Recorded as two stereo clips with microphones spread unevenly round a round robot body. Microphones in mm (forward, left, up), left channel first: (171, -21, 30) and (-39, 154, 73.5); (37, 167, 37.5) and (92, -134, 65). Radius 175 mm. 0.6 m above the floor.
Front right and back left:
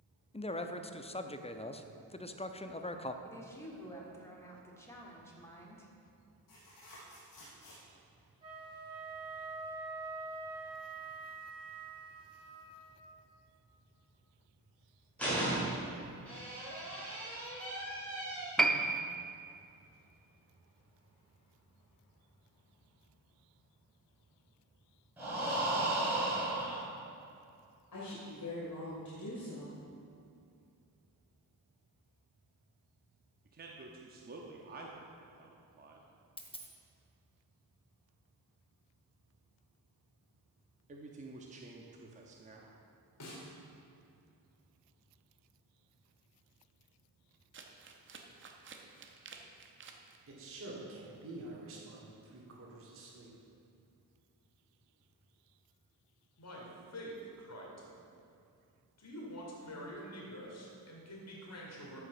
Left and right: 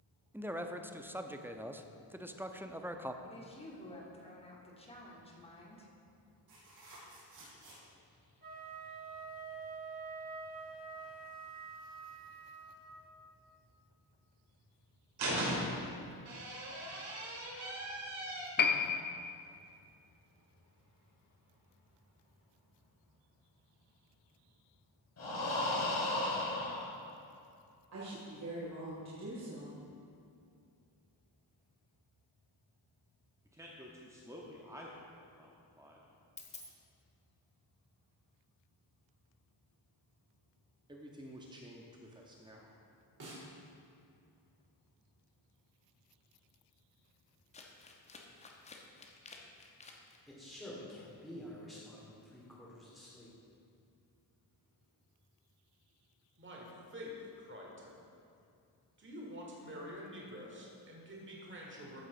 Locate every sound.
0.3 s a man speaking: 5° left, 0.7 m
3.2 s a woman speaking: 35° left, 2.0 m
6.5 s tearing paper: 55° right, 4.5 m
8.4 s a flute: 140° right, 1.9 m
15.2 s a door slam: 125° right, 1.9 m
18.6 s a piano: 45° left, 0.8 m
25.2 s breathing: 60° left, 4 m
27.9 s a woman speaking: 45° right, 2 m
33.5 s a man speaking: 165° right, 0.8 m
36.4 s a dropped coin: 30° left, 1.4 m
40.9 s a man speaking: 155° right, 0.8 m
43.2 s a snare drum: 40° right, 2.5 m
47.5 s crumpling: 135° left, 1.1 m
50.3 s a man speaking: 170° right, 1.9 m
56.4 s a man speaking: 25° right, 2 m